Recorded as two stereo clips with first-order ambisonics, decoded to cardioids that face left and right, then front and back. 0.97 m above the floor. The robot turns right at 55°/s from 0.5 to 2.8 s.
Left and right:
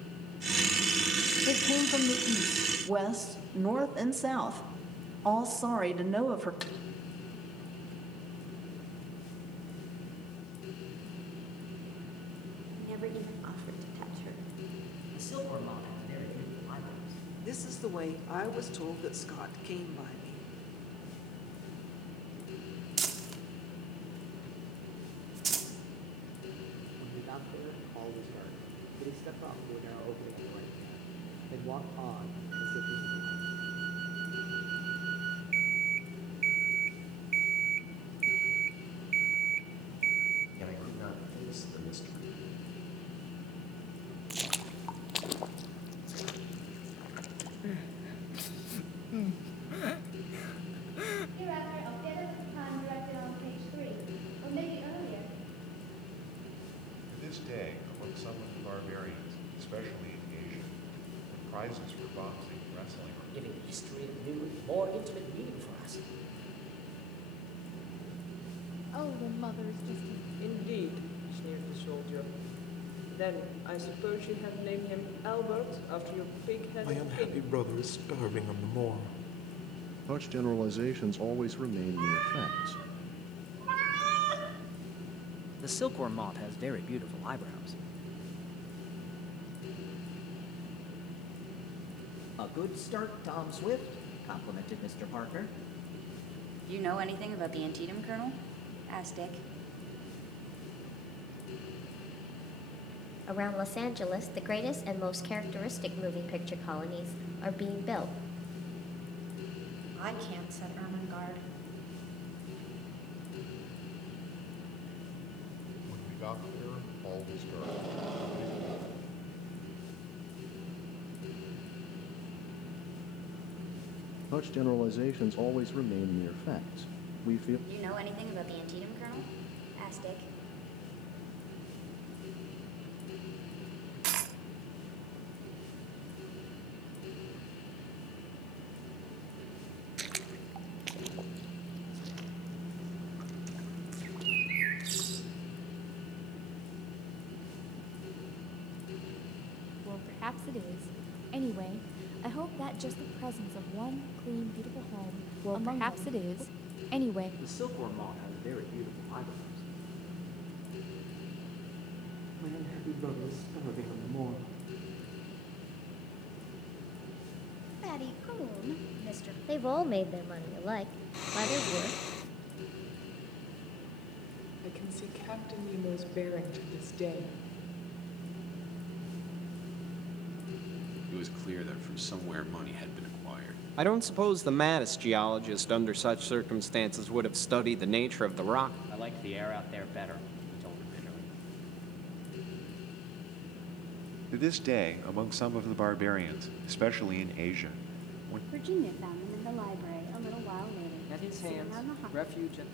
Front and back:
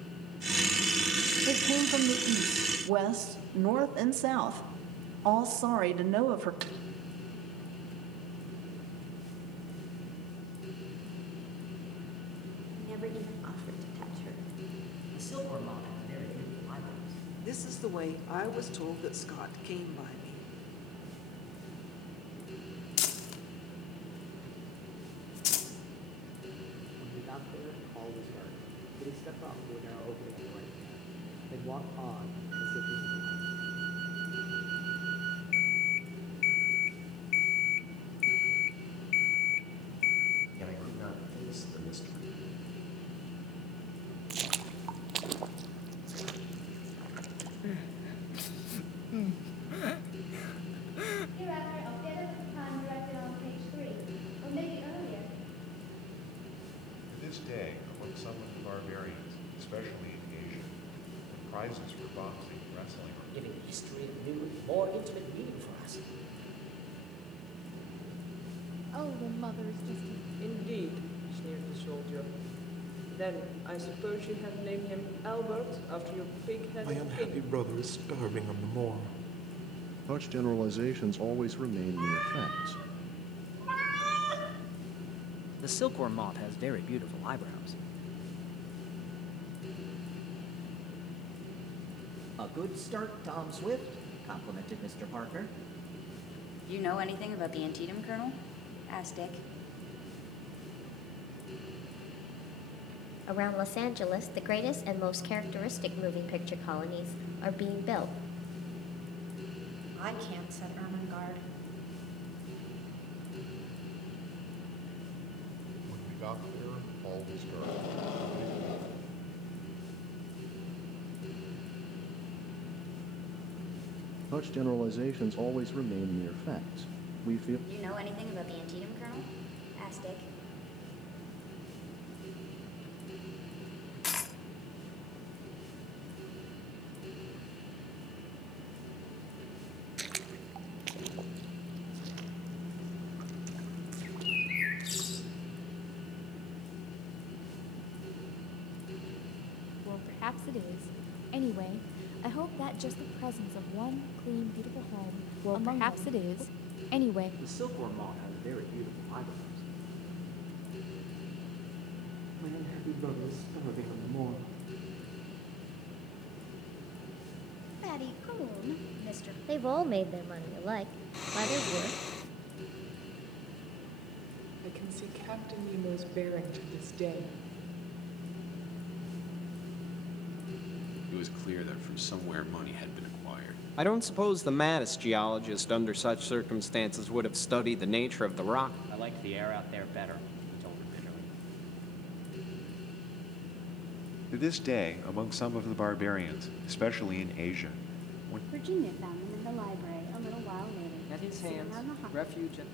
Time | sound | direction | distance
1.5 | a woman speaking | 115° left | 2 m
6.6 | a snare drum | 160° left | 2.5 m
12.8 | a woman speaking | 110° right | 4 m
15.1 | a man speaking | 85° left | 8 m
17.4 | a woman speaking | 35° left | 3 m
23.0 | crumpling | 25° right | 2.5 m
27.0 | a man speaking | 100° right | 2 m
32.5 | a flute | 140° right | 0.8 m
35.5 | an alarm clock | 35° right | 0.6 m
40.6 | a man speaking | 60° left | 6 m
44.3 | footsteps | 160° right | 1.1 m
47.6 | crying | 45° left | 0.6 m
51.4 | a woman speaking | 75° right | 5.5 m
57.1 | a man speaking | 40° right | 5 m
63.3 | a man speaking | 150° right | 5.5 m
68.9 | a woman speaking | 120° left | 1.1 m
70.4 | a woman speaking | 95° left | 4 m
76.8 | a man speaking | 120° left | 3 m
80.1 | a man speaking | 140° right | 0.8 m
82.0 | a cat meowing | 100° right | 4 m
85.6 | a man speaking | 20° left | 0.6 m
92.4 | a man speaking | 110° left | 1.7 m
96.7 | a woman speaking | 45° right | 2 m
103.3 | a woman speaking | 15° left | 2.0 m
110.0 | a woman speaking | 135° right | 6.5 m
115.9 | a man speaking | 140° left | 3 m
117.5 | tape being pulled | 10° right | 5.5 m
124.3 | a man speaking | 110° left | 0.8 m
127.7 | a woman speaking | 95° right | 4 m
134.0 | a dropped coin | 75° right | 0.8 m
140.0 | footsteps | 115° right | 0.9 m
144.0 | a bird | 60° right | 3 m
149.8 | a woman speaking | 10° right | 1.3 m
155.4 | a woman speaking | 5° left | 0.6 m
157.4 | a man speaking | 135° left | 2 m
162.4 | a man speaking | 145° right | 3.5 m
167.8 | a woman speaking | 30° left | 2.5 m
169.5 | a woman speaking | 155° left | 0.5 m
171.1 | snoring | 60° left | 0.8 m
174.6 | a woman speaking | 145° left | 3.5 m
181.1 | a man speaking | 10° right | 2.0 m
183.8 | a man speaking | 80° right | 0.7 m
188.9 | a man speaking | 170° left | 2.5 m
194.3 | a man speaking | 70° right | 1.3 m
198.5 | a woman speaking | 125° right | 2.5 m
201.1 | a man speaking | 50° left | 2 m